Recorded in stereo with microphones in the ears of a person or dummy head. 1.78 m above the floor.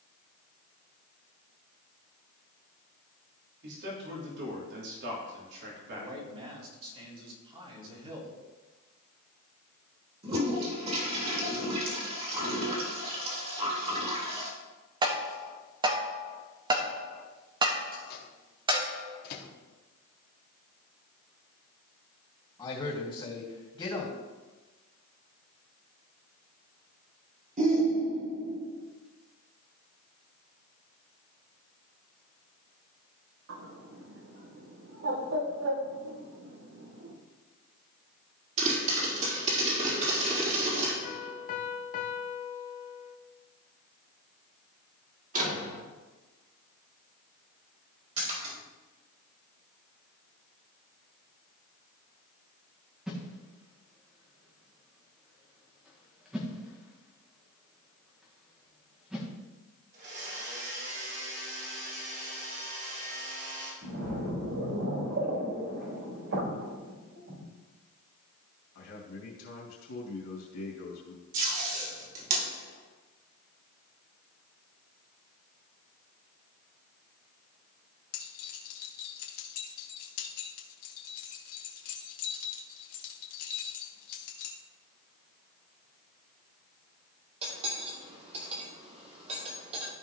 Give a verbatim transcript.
He stepped toward the door, then stopped and shrank The back. white mast stands as high as a hill. I heard him say, "Get up." I have many times told you those Daegos would...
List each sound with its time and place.
3.6 s a man speaking: 70° right (ahead or behind), 3 m
5.9 s a man speaking: 35° right (ahead or behind), 3.5 m
10.2 s a toilet flushing: 40° right (ahead or behind), 3.5 m
15.0 s tapping: 20° right (ahead or behind), 1.6 m
18.1 s a microwave: 55° left (ahead or behind), 1.3 m
22.6 s a man speaking: 30° left (ahead or behind), 3.5 m
27.6 s a shout: 50° right (ahead or behind), 1.6 m
33.5 s a bird: 70° right (ahead or behind), 1.4 m
38.6 s a pop: 45° right (ahead or behind), 3.5 m
41.0 s a piano: 50° left (ahead or behind), 1.0 m
45.3 s a door slam: 55° right (ahead or behind), 4.5 m
48.2 s a splash: 45° right (ahead or behind), 3.5 m
53.1 s a whoosh: 5° left (ahead or behind), 1.7 m
59.9 s a blender: 60° right (ahead or behind), 4 m
63.8 s a splash: 75° right (ahead or behind), 4 m
68.8 s a man speaking: 80° left, 3 m
71.3 s tape being pulled: 55° right (ahead or behind), 4.5 m
78.1 s keys jangling: 55° left (ahead or behind), 1.7 m
87.4 s cutlery clinking: 40° right (ahead or behind), 2.5 m